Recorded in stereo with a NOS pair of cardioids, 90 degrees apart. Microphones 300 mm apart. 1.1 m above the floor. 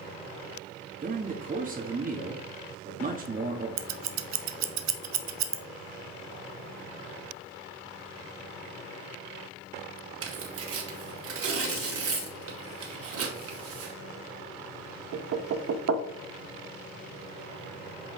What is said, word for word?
During the course of the meal, much more...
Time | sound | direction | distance
1.0 | a man speaking | 30° right | 1.6 m
3.8 | scissors | 65° right | 0.9 m
10.2 | tearing paper | 50° right | 2 m
15.1 | knocking | 55° right | 1.0 m